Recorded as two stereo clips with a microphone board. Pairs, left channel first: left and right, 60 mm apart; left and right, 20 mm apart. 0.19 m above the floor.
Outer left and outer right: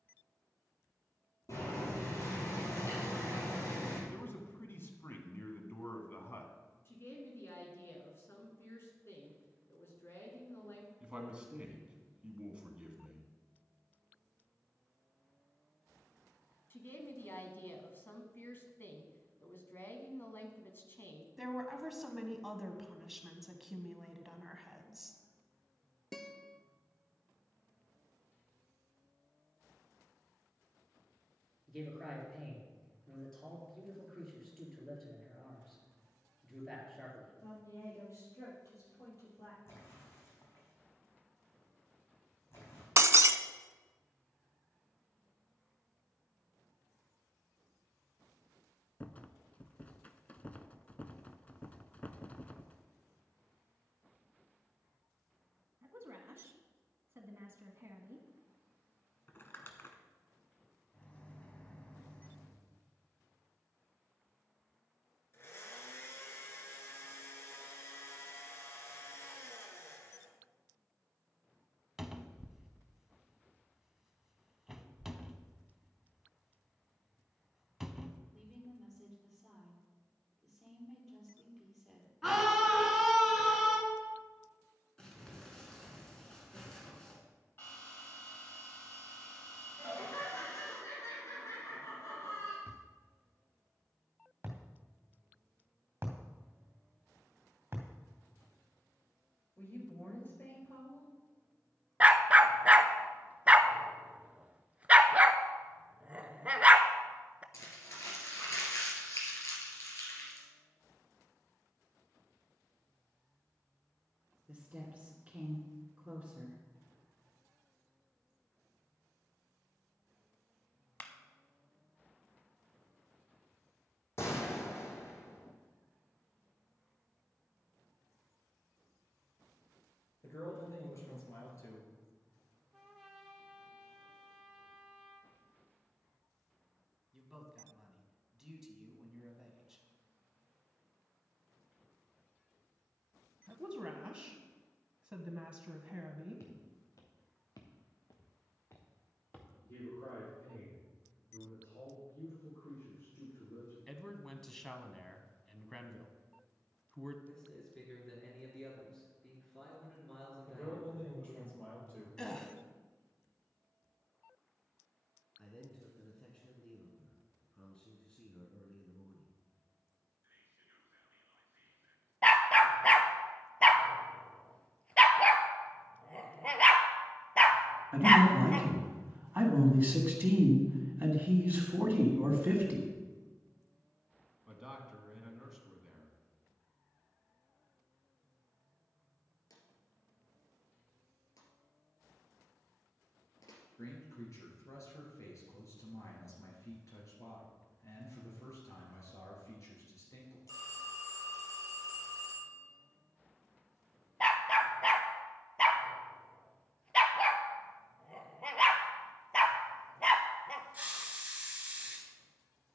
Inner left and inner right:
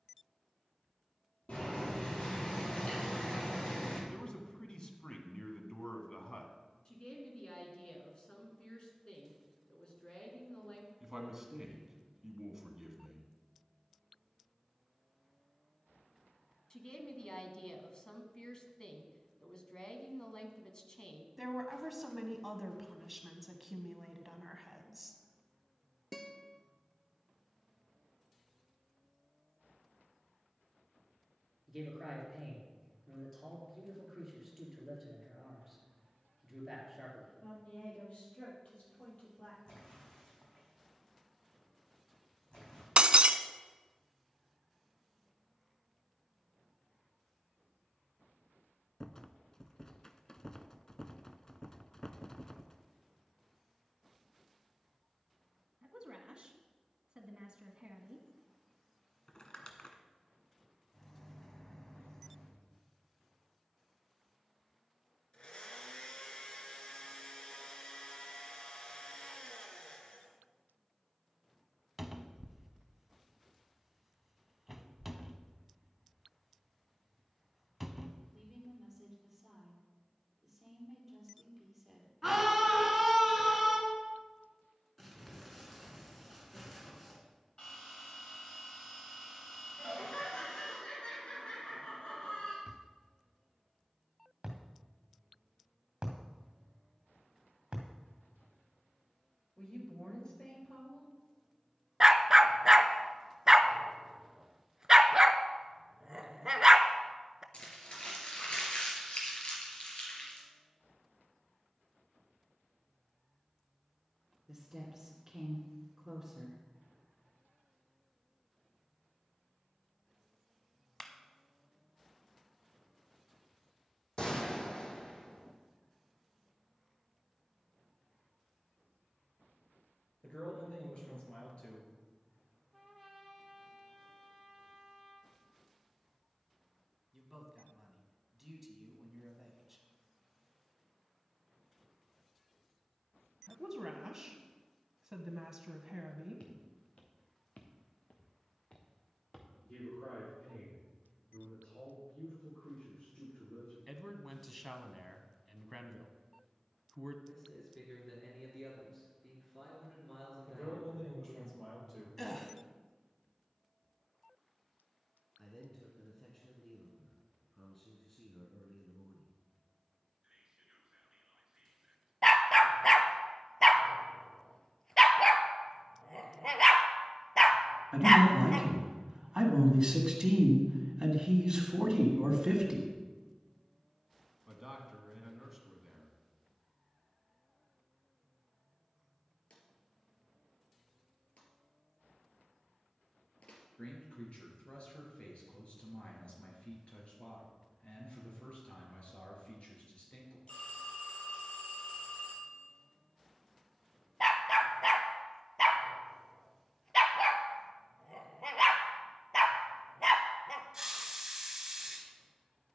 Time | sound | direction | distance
1.5 | boiling | 60° left (ahead or behind) | 6 m
4.1 | a man speaking | 40° left (ahead or behind) | 1.4 m
6.8 | a woman speaking | 40° left (ahead or behind) | 2.5 m
11.0 | a man speaking | 15° right (ahead or behind) | 2.0 m
16.7 | a woman speaking | 35° left (ahead or behind) | 1.3 m
21.4 | a woman speaking | 5° right (ahead or behind) | 1.2 m
26.1 | a guitar | 10° left (ahead or behind) | 1.1 m
31.7 | a man speaking | centre (ahead or behind) | 4 m
37.4 | a woman speaking | 60° left (ahead or behind) | 5.5 m
39.6 | an explosion | 45° left (ahead or behind) | 5 m
43.0 | breaking glass | 55° right (ahead or behind) | 0.5 m
49.0 | a rattle | 25° left (ahead or behind) | 0.5 m
55.8 | a woman speaking | 40° right (ahead or behind) | 1.3 m
59.3 | crumpling | 40° left (ahead or behind) | 1.2 m
60.9 | a microwave | 25° left (ahead or behind) | 1.2 m
65.3 | a blender | 45° left (ahead or behind) | 1.5 m
72.0 | a cupboard door | 5° right (ahead or behind) | 0.7 m
78.3 | a woman speaking | centre (ahead or behind) | 4.5 m
82.2 | a scream | 5° right (ahead or behind) | 3 m
85.0 | crumpling | 10° left (ahead or behind) | 2.5 m
87.6 | a bell | 35° left (ahead or behind) | 4 m
89.8 | laughter | 50° left (ahead or behind) | 3 m
92.7 | a thud | 35° right (ahead or behind) | 2 m
99.6 | a woman speaking | 35° left (ahead or behind) | 4 m
102.0 | a dog barking | 25° right (ahead or behind) | 0.6 m
107.5 | crumpling | 55° left (ahead or behind) | 3 m
114.5 | a woman speaking | 20° right (ahead or behind) | 2.5 m
121.0 | a clap | 30° left (ahead or behind) | 0.9 m
124.2 | a gunshot | 45° left (ahead or behind) | 1.5 m
130.2 | a man speaking | 55° left (ahead or behind) | 4 m
132.7 | a trumpet | centre (ahead or behind) | 2.5 m
137.1 | a man speaking | 10° right (ahead or behind) | 1.6 m
143.5 | a woman speaking | 20° right (ahead or behind) | 1.0 m
146.4 | footsteps | 50° left (ahead or behind) | 3 m
149.6 | a man speaking | 70° left (ahead or behind) | 6 m
153.9 | a man speaking | 5° left (ahead or behind) | 1.0 m
157.3 | a man speaking | 10° left (ahead or behind) | 3.5 m
160.5 | a man speaking | 25° left (ahead or behind) | 5 m
162.2 | a gasp | 15° left (ahead or behind) | 1.1 m
165.4 | a man speaking | 15° left (ahead or behind) | 1.7 m
170.2 | whispering | 35° right (ahead or behind) | 2 m
172.2 | a dog barking | 20° left (ahead or behind) | 0.9 m
177.9 | a man speaking | 30° right (ahead or behind) | 1.6 m
184.5 | a man speaking | 10° right (ahead or behind) | 2 m
189.5 | a drawer | 70° left (ahead or behind) | 2.5 m
193.8 | a man speaking | 60° left (ahead or behind) | 4 m
200.5 | a phone ringing | 60° left (ahead or behind) | 2.5 m
204.2 | a dog barking | 20° left (ahead or behind) | 1.0 m
210.7 | a hiss | 25° right (ahead or behind) | 3.5 m